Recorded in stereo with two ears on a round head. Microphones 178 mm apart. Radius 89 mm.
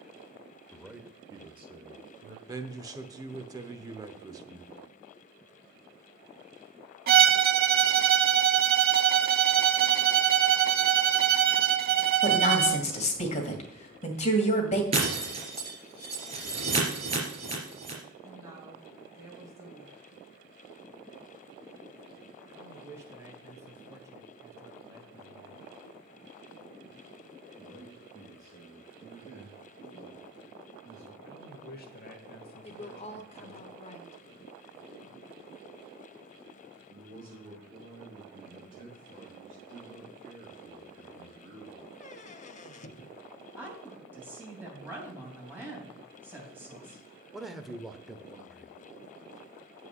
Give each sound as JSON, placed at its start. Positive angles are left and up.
{"t": 0.7, "sound": "a man speaking", "side_deg": 0, "distance_m": 1.3}
{"t": 2.5, "sound": "a man speaking", "side_deg": -20, "distance_m": 0.8}
{"t": 7.1, "sound": "a violin", "side_deg": -50, "distance_m": 0.6}
{"t": 12.2, "sound": "a woman speaking", "side_deg": 35, "distance_m": 1.9}
{"t": 14.9, "sound": "breaking glass", "side_deg": -30, "distance_m": 3.0}
{"t": 18.2, "sound": "a woman speaking", "side_deg": -15, "distance_m": 3.5}
{"t": 22.5, "sound": "a man speaking", "side_deg": -15, "distance_m": 2.5}
{"t": 27.6, "sound": "a man speaking", "side_deg": -20, "distance_m": 4.0}
{"t": 31.2, "sound": "a man speaking", "side_deg": 50, "distance_m": 1.4}
{"t": 32.6, "sound": "a woman speaking", "side_deg": 30, "distance_m": 1.0}
{"t": 36.9, "sound": "a man speaking", "side_deg": -45, "distance_m": 5.0}
{"t": 42.0, "sound": "a squeak", "side_deg": 35, "distance_m": 0.6}
{"t": 43.6, "sound": "a woman speaking", "side_deg": -10, "distance_m": 3.0}
{"t": 47.3, "sound": "a man speaking", "side_deg": 0, "distance_m": 0.8}